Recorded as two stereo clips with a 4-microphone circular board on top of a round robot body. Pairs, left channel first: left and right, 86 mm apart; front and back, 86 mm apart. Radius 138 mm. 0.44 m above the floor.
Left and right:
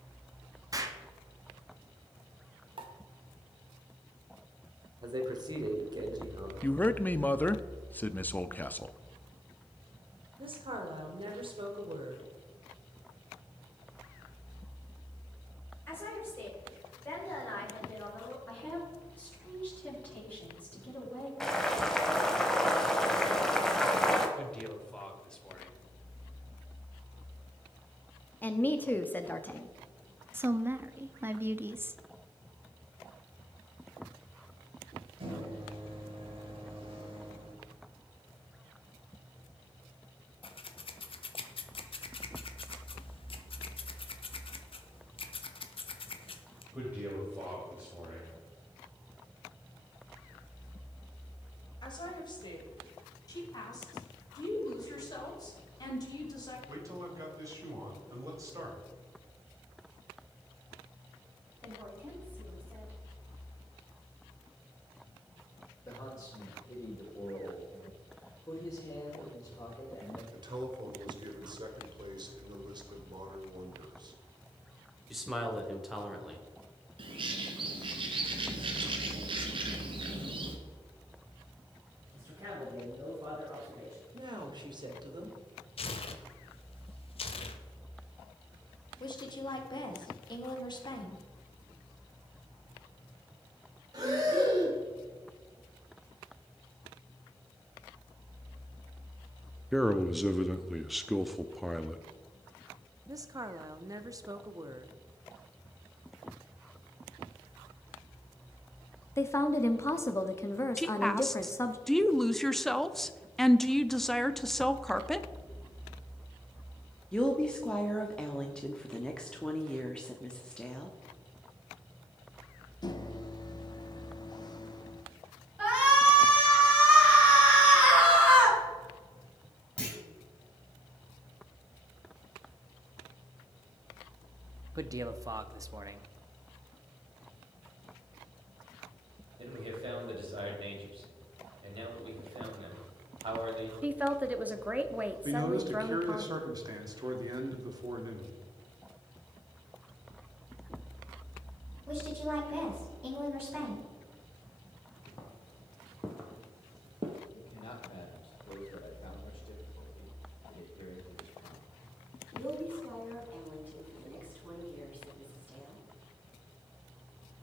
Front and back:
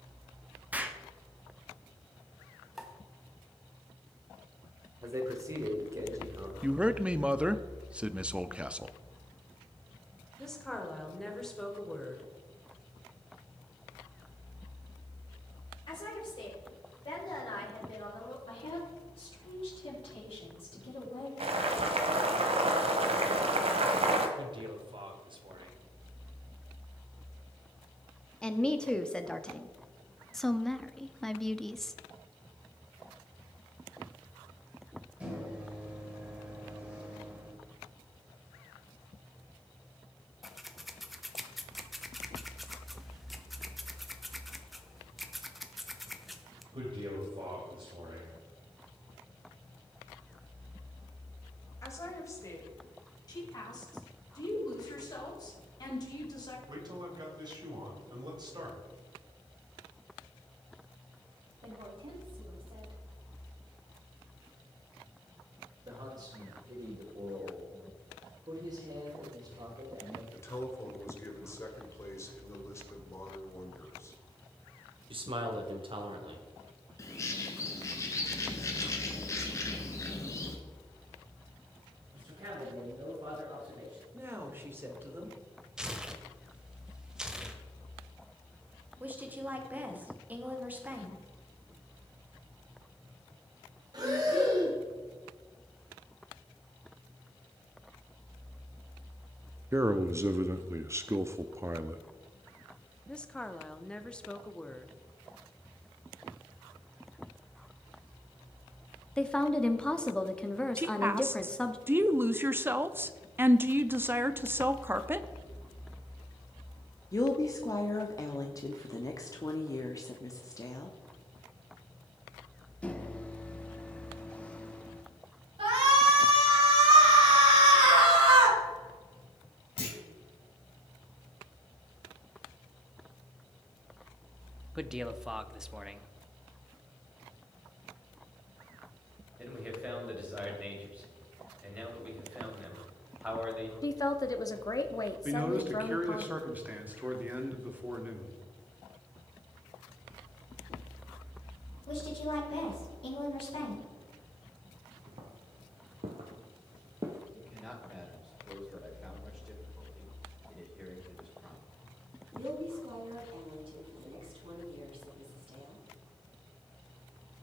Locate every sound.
0.7 s an explosion: 115° right, 1.4 m
2.8 s a pop: 95° right, 1.4 m
5.0 s a man speaking: 125° right, 2 m
6.6 s a man speaking: 120° left, 0.7 m
10.4 s a woman speaking: 85° right, 2 m
15.9 s a woman speaking: 25° left, 3 m
18.5 s a woman speaking: 15° left, 5.5 m
21.4 s boiling: 175° left, 1.3 m
24.4 s a man speaking: 170° left, 2 m
28.4 s a woman speaking: 65° left, 1.1 m
30.3 s a woman speaking: 80° right, 0.7 m
35.2 s a microwave: 105° right, 3.5 m
40.4 s scissors: 90° left, 1.0 m
46.7 s a man speaking: 160° right, 3 m
51.8 s a woman speaking: 55° left, 3 m
53.3 s a woman speaking: 45° left, 3.5 m
56.7 s a man speaking: 140° right, 3.5 m
61.6 s a woman speaking: 160° right, 4 m
65.8 s a man speaking: 150° left, 2.5 m
70.3 s a man speaking: 60° right, 2 m
75.1 s a man speaking: straight behind, 1.9 m
77.0 s a bird: 60° right, 1.4 m
82.1 s a man speaking: 150° right, 5 m
84.1 s a woman speaking: 115° right, 2.5 m
85.8 s tearing paper: 95° left, 1.0 m
89.0 s a woman speaking: 110° left, 2.5 m
93.9 s breathing: 135° right, 3 m
99.7 s a man speaking: straight behind, 0.7 m
103.1 s a woman speaking: 75° right, 1.0 m
109.2 s a woman speaking: 70° left, 1.0 m
110.8 s a woman speaking: 170° left, 0.8 m
117.1 s a woman speaking: 15° left, 1.3 m
122.8 s a microwave: 75° left, 1.1 m
125.6 s a shout: 165° right, 6 m
129.8 s a clunk: 10° left, 4.5 m
134.8 s a man speaking: 100° right, 0.8 m
139.4 s a man speaking: 105° right, 3.5 m
143.8 s a woman speaking: 25° right, 1.0 m
145.2 s a man speaking: 115° right, 1.8 m
151.9 s a woman speaking: 5° right, 4.5 m
155.1 s footsteps: 150° left, 1.7 m; by 157.2 s 115° right, 1.0 m
157.3 s a man speaking: 85° left, 2 m
162.3 s a woman speaking: 165° right, 5.5 m